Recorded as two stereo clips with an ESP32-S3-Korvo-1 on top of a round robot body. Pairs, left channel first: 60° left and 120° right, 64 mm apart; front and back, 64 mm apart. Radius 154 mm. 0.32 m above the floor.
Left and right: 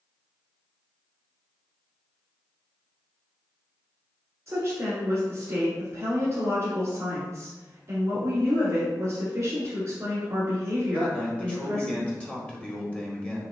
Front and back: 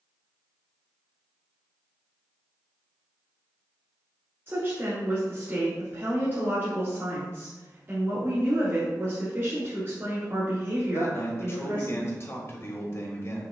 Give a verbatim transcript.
Such then was the state of paleontological science, and what we knew of it was sufficient to explain our behavior That night the in the troll present. began to talk to the old dame again.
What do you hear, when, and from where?
4.5 s a woman speaking: 145° right, 1.7 m
10.9 s a man speaking: 5° right, 1.2 m